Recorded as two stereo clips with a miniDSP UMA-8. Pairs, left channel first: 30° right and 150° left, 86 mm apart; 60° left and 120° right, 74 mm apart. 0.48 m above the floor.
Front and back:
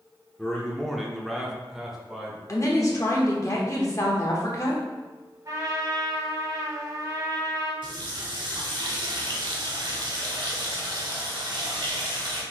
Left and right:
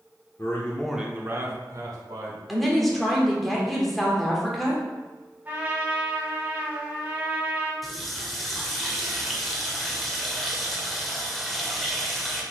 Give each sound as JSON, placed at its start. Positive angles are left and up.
{"t": 0.4, "sound": "a man speaking", "azimuth_deg": 50, "distance_m": 0.8}
{"t": 2.5, "sound": "a woman speaking", "azimuth_deg": -25, "distance_m": 1.0}
{"t": 5.5, "sound": "a trumpet", "azimuth_deg": 180, "distance_m": 1.1}
{"t": 7.8, "sound": "a running tap", "azimuth_deg": 150, "distance_m": 0.9}